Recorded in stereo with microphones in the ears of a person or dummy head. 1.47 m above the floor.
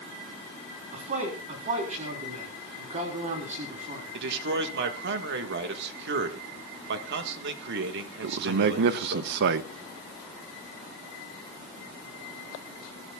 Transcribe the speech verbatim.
A fight, a fight, shouted the man, who crowded around to see the fun. It destroys my primary right of security by constantly creating and It was a magnificent sight.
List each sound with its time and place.
0.9 s a man speaking: 35° right (ahead or behind), 4 m
4.1 s a man speaking: 65° right (ahead or behind), 1.7 m
8.2 s a man speaking: 60° right (ahead or behind), 0.7 m